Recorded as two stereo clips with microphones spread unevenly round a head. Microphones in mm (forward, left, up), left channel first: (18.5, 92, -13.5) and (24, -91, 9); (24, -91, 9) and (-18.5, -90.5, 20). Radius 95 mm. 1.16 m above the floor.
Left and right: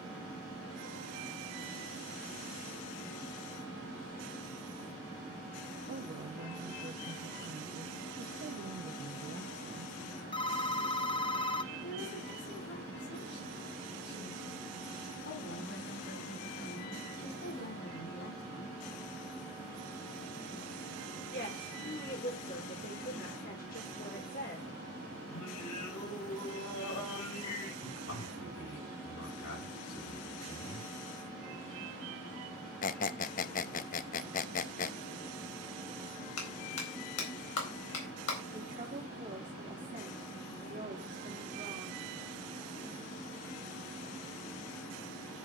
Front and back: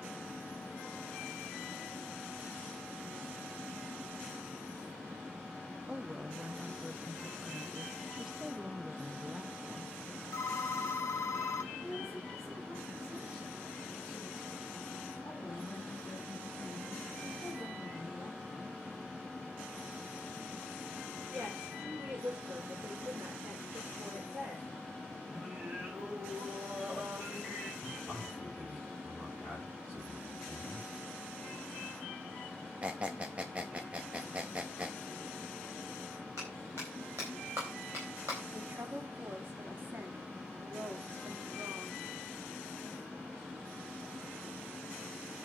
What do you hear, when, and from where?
5.9 s a woman speaking: 95° right, 0.7 m
10.3 s a phone ringing: 30° left, 0.6 m
11.7 s a woman speaking: 70° left, 4.5 m
15.2 s a woman speaking: 65° left, 3.5 m
21.3 s a woman speaking: 135° left, 4.5 m
25.3 s singing: 95° left, 4 m
27.8 s a man speaking: 95° left, 7.5 m
32.8 s a squeak: 135° left, 0.5 m
36.4 s a clap: 110° left, 4 m
38.5 s a woman speaking: 140° right, 3 m